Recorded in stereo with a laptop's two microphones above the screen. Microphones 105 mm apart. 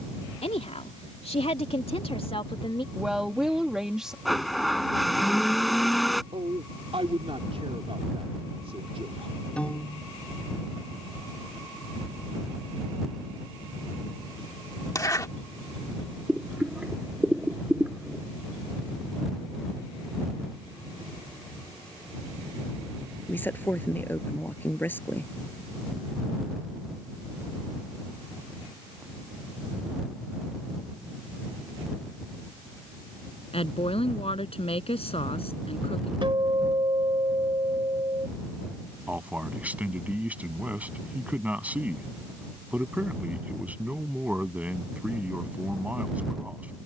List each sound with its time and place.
0.4 s a woman speaking: 80° left; by 2.9 s 50° left (ahead or behind)
3.0 s a woman speaking: 5° right (ahead or behind)
4.2 s a blender: centre (ahead or behind)
6.3 s a man speaking: 70° right (ahead or behind)
9.6 s a piano: 10° left (ahead or behind)
14.9 s a zipper: 35° left (ahead or behind)
16.3 s boiling: 10° right (ahead or behind)
23.3 s a woman speaking: 20° left (ahead or behind)
33.5 s a woman speaking: 65° left (ahead or behind)
36.2 s a guitar: 55° right (ahead or behind)
39.1 s a man speaking: 15° right (ahead or behind)